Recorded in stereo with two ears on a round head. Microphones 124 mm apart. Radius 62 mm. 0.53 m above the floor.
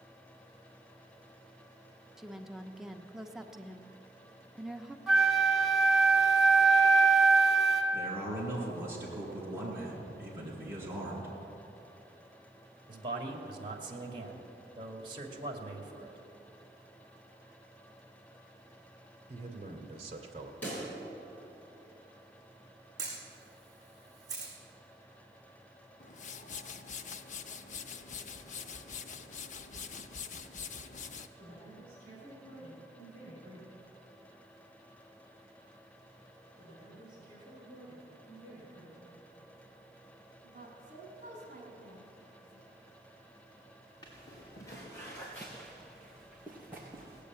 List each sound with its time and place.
2.2 s a woman speaking: 5° right (ahead or behind), 0.7 m
5.1 s a flute: centre (ahead or behind), 1.2 m
7.9 s a man speaking: 15° right (ahead or behind), 4.5 m
12.9 s a man speaking: 35° right (ahead or behind), 2 m
19.3 s a man speaking: 45° right (ahead or behind), 1.9 m
20.6 s a pop: 10° left (ahead or behind), 5.5 m
23.0 s a camera shutter: 25° right (ahead or behind), 5.5 m
26.0 s a whoosh: 55° left (ahead or behind), 0.7 m
31.4 s a woman speaking: 40° right (ahead or behind), 4 m
36.6 s a woman speaking: 30° right (ahead or behind), 6.5 m
40.4 s a woman speaking: 50° right (ahead or behind), 4.5 m
44.0 s footsteps: 30° left (ahead or behind), 4 m; by 47.2 s 25° right (ahead or behind), 2.5 m